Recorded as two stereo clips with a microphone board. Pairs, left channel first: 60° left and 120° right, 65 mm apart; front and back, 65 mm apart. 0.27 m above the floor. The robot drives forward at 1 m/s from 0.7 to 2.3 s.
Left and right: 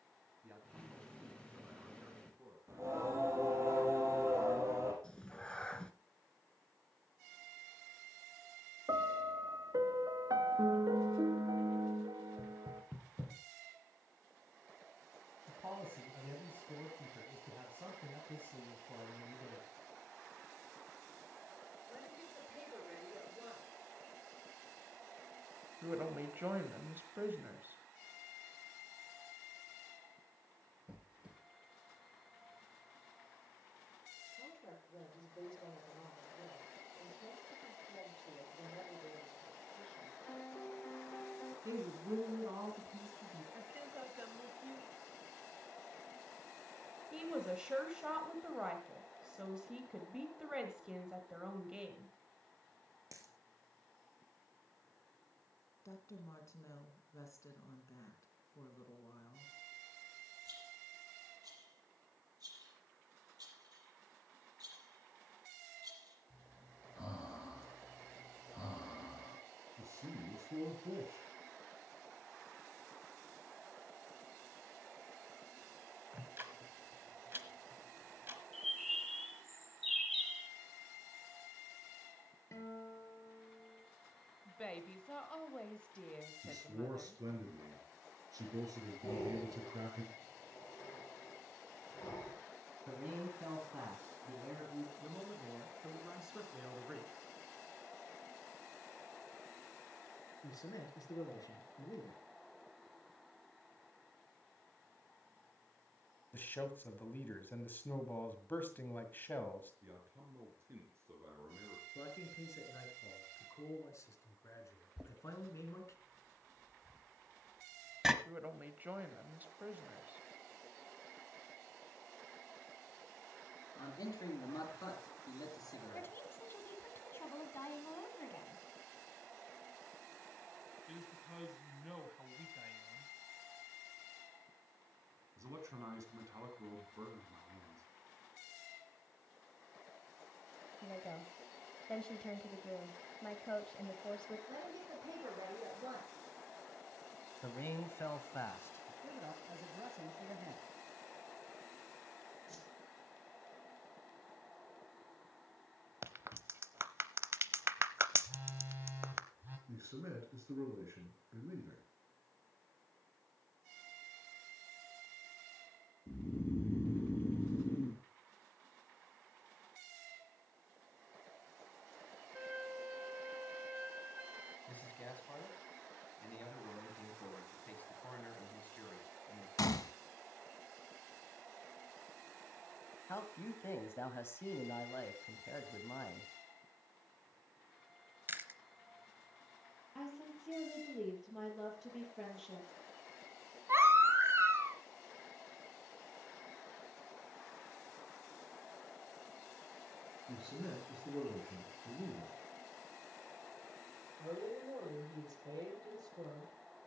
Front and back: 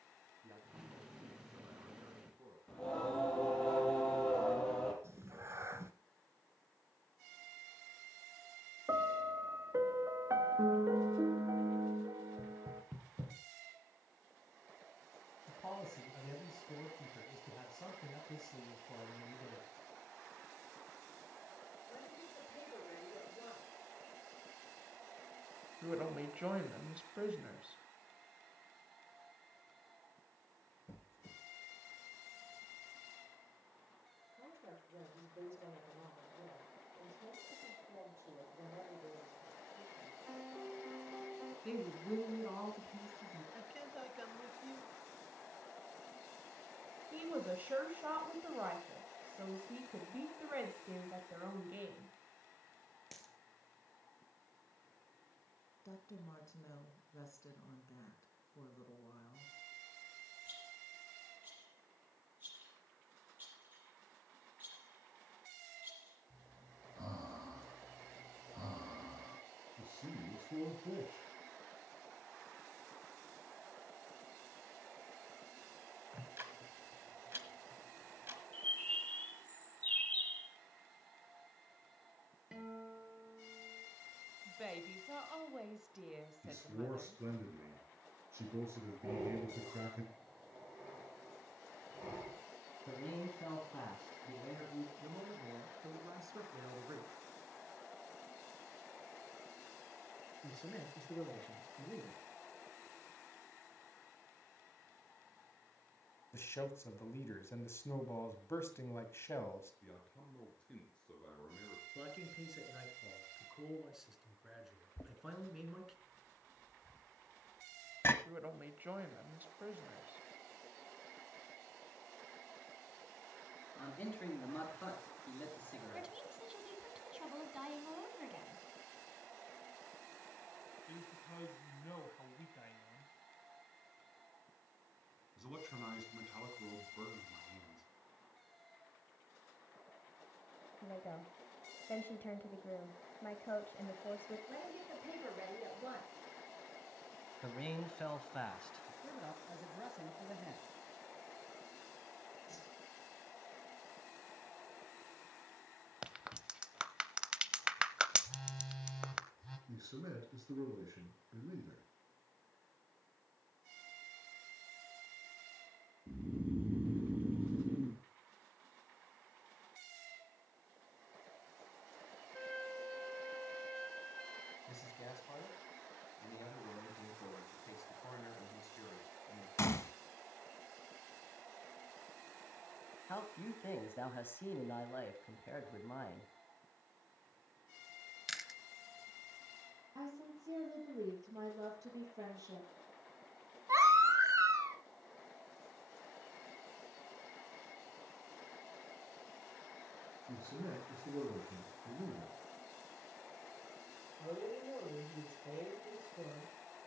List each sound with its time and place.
0.4 s a man speaking: 175° right, 2 m; by 2.6 s straight behind, 3.5 m
2.7 s singing: 75° right, 3.5 m
5.0 s a cat meowing: 135° left, 0.9 m
8.9 s a piano: 135° right, 0.7 m
12.4 s knocking: 175° left, 3.5 m
15.5 s a man speaking: 75° right, 2 m
21.9 s a woman speaking: 45° right, 4.5 m
25.8 s a woman speaking: 120° right, 1.2 m
30.9 s a squeak: 50° right, 2 m
34.3 s a woman speaking: 135° left, 8.5 m
40.3 s a piano: 115° left, 0.8 m
41.6 s a woman speaking: 90° right, 2.5 m
43.5 s a man speaking: 100° right, 1.7 m
47.1 s a woman speaking: straight behind, 1.5 m
53.1 s a dropped coin: 85° right, 2 m
55.9 s a woman speaking: 30° left, 2.5 m
60.5 s a rattle: 120° right, 7 m
66.3 s breathing: 165° left, 6 m
69.8 s a man speaking: 125° right, 2 m
76.1 s ticking: 150° right, 1.5 m
78.5 s a bird: 25° right, 1.6 m
82.5 s a guitar: 105° left, 2 m
84.5 s a woman speaking: 105° left, 1.3 m
86.4 s a man speaking: 135° right, 5 m
89.0 s breathing: 110° left, 6 m
92.9 s a man speaking: 60° right, 3 m
95.0 s a man speaking: 160° left, 3 m
100.4 s a man speaking: 80° left, 4 m
106.3 s a man speaking: 15° left, 1.9 m
109.8 s a man speaking: 75° right, 4 m
112.0 s a man speaking: 95° left, 3.5 m
115.0 s knocking: 40° right, 0.9 m
118.2 s a woman speaking: 150° right, 1.1 m
123.8 s a man speaking: 70° left, 4 m
125.9 s a woman speaking: 105° left, 1.9 m
130.9 s a man speaking: 35° right, 1.4 m
135.4 s a man speaking: 95° right, 2.5 m
140.8 s a woman speaking: 5° right, 1.0 m
144.5 s a woman speaking: 120° right, 3.5 m
147.4 s a man speaking: 65° left, 1.1 m
149.0 s a man speaking: 100° right, 1.4 m
152.5 s a whoosh: 30° right, 3 m
156.0 s a crack: 110° right, 0.5 m
158.2 s a phone buzzing: 75° right, 2 m
159.7 s a man speaking: 160° right, 4.5 m
166.1 s snoring: 115° left, 1.2 m
172.3 s a flute: 65° right, 1.5 m
174.7 s a man speaking: 5° left, 2.5 m
179.6 s a gunshot: 40° left, 0.5 m
183.1 s a man speaking: 35° left, 1.4 m
188.3 s chewing: 95° right, 0.8 m
189.9 s a woman speaking: 155° left, 6 m
193.7 s a baby crying: 160° right, 1.7 m
200.3 s a man speaking: 150° left, 4.5 m
204.2 s a woman speaking: 115° right, 8.5 m